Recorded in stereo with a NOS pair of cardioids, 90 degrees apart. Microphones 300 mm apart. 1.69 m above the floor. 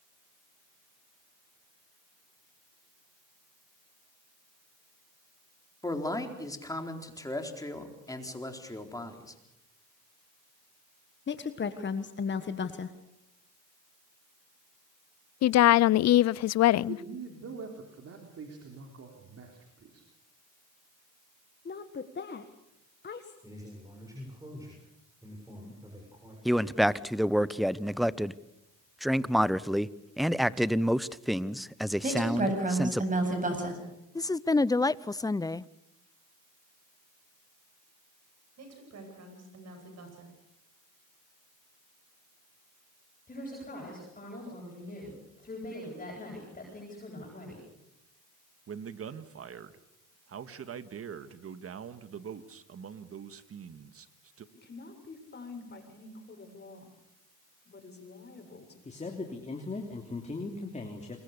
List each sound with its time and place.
5.8 s a man speaking: 10° left, 4 m
11.3 s a woman speaking: 40° left, 1.5 m
15.4 s a woman speaking: 65° left, 0.6 m
16.9 s a man speaking: 55° right, 3.5 m
21.6 s a woman speaking: 35° left, 1.8 m
23.4 s a man speaking: 10° right, 7 m
26.4 s a man speaking: straight ahead, 0.9 m
32.0 s a woman speaking: 25° right, 8.5 m
34.1 s a woman speaking: 15° left, 0.6 m
38.6 s a woman speaking: 60° right, 9.5 m
43.3 s a woman speaking: 30° left, 9.5 m
48.7 s a man speaking: 50° right, 1.8 m
54.5 s a woman speaking: 35° left, 7 m
58.9 s a man speaking: 25° left, 3 m